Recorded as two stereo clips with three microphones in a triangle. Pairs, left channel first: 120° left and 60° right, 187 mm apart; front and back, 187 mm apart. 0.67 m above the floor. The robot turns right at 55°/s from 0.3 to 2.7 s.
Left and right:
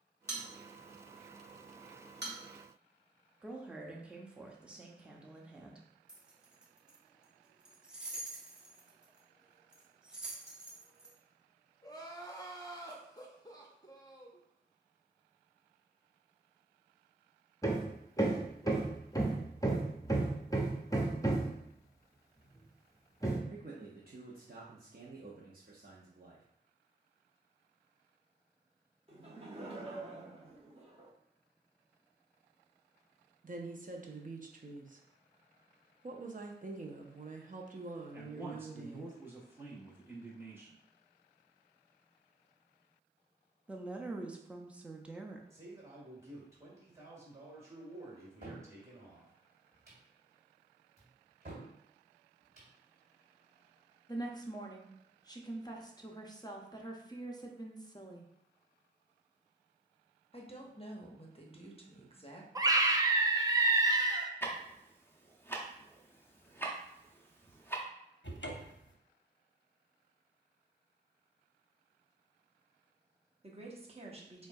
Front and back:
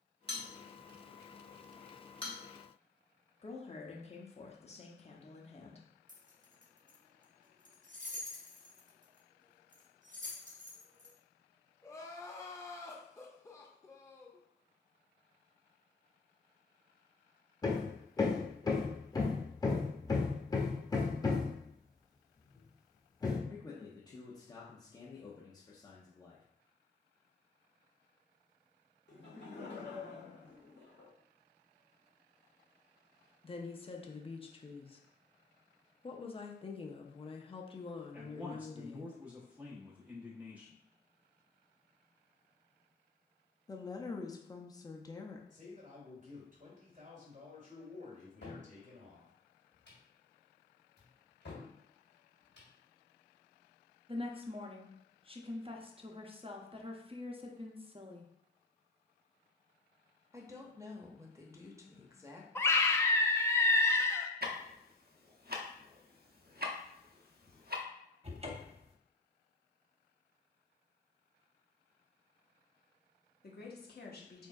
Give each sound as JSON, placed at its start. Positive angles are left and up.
{"t": 0.3, "sound": "a bell", "azimuth_deg": -165, "distance_m": 1.4}
{"t": 3.4, "sound": "a woman speaking", "azimuth_deg": 20, "distance_m": 0.8}
{"t": 6.1, "sound": "keys jangling", "azimuth_deg": -145, "distance_m": 0.8}
{"t": 11.8, "sound": "crying", "azimuth_deg": 65, "distance_m": 0.7}
{"t": 17.6, "sound": "hammering", "azimuth_deg": 55, "distance_m": 0.7}
{"t": 23.5, "sound": "a man speaking", "azimuth_deg": -65, "distance_m": 0.7}
{"t": 29.1, "sound": "laughter", "azimuth_deg": -5, "distance_m": 1.5}
{"t": 33.4, "sound": "a woman speaking", "azimuth_deg": -50, "distance_m": 0.7}
{"t": 38.1, "sound": "a man speaking", "azimuth_deg": -115, "distance_m": 1.0}
{"t": 43.7, "sound": "a woman speaking", "azimuth_deg": 15, "distance_m": 0.5}
{"t": 45.5, "sound": "a man speaking", "azimuth_deg": -130, "distance_m": 2.5}
{"t": 48.4, "sound": "a cupboard door", "azimuth_deg": -15, "distance_m": 2.0}
{"t": 54.1, "sound": "a woman speaking", "azimuth_deg": 165, "distance_m": 0.6}
{"t": 60.3, "sound": "a woman speaking", "azimuth_deg": 120, "distance_m": 0.7}
{"t": 62.5, "sound": "a scream", "azimuth_deg": -45, "distance_m": 0.5}
{"t": 64.4, "sound": "ticking", "azimuth_deg": -165, "distance_m": 0.6}
{"t": 68.2, "sound": "a cupboard door", "azimuth_deg": 125, "distance_m": 0.6}
{"t": 73.4, "sound": "a woman speaking", "azimuth_deg": -10, "distance_m": 1.0}